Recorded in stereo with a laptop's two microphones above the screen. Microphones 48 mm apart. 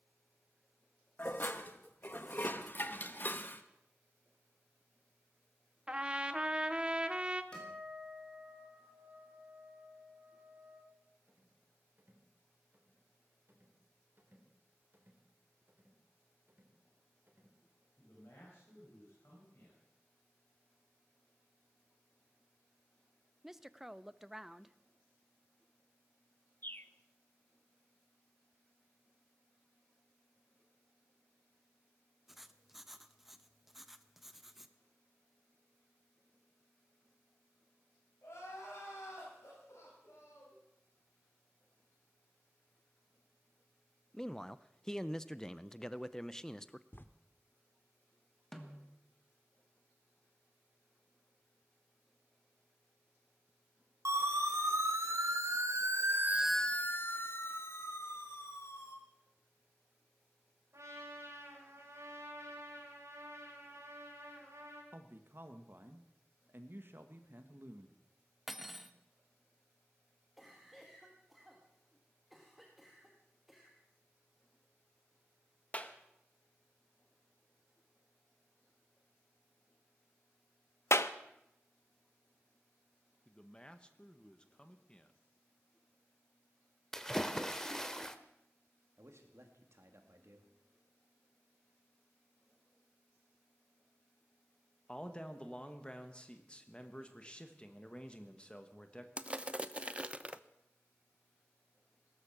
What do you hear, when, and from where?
1.2 s dishes clattering: 45° left (ahead or behind), 0.8 m
5.9 s a trumpet: 20° right (ahead or behind), 0.9 m
7.5 s a guitar: 25° left (ahead or behind), 3.5 m
11.3 s a rattle: 45° right (ahead or behind), 3 m
18.0 s a man speaking: 60° left (ahead or behind), 5.5 m
23.4 s a woman speaking: 10° right (ahead or behind), 0.8 m
26.6 s a bird: 50° left (ahead or behind), 0.6 m
32.3 s writing: 5° right (ahead or behind), 0.6 m
38.2 s crying: 80° left, 7.5 m
44.1 s a man speaking: 10° left (ahead or behind), 0.5 m
46.9 s writing: 45° left (ahead or behind), 0.8 m
48.5 s a snare drum: 5° left (ahead or behind), 2.5 m
54.0 s a siren: 80° right, 3 m; by 59.0 s 65° left (ahead or behind), 3.5 m
60.7 s a trumpet: 85° right, 4.5 m
64.9 s a man speaking: 50° right (ahead or behind), 1.3 m
68.5 s cutlery clinking: 5° right (ahead or behind), 1.1 m
70.4 s a cough: centre (ahead or behind), 1.4 m
75.7 s a clap: 30° left (ahead or behind), 0.9 m
80.9 s a clap: 65° left (ahead or behind), 0.8 m
83.2 s a man speaking: 20° left (ahead or behind), 1.0 m
86.9 s a splash: 10° left (ahead or behind), 1.1 m
89.0 s a man speaking: 65° right (ahead or behind), 2.5 m
94.9 s a man speaking: 25° left (ahead or behind), 1.3 m
99.2 s crushing: 25° right (ahead or behind), 0.7 m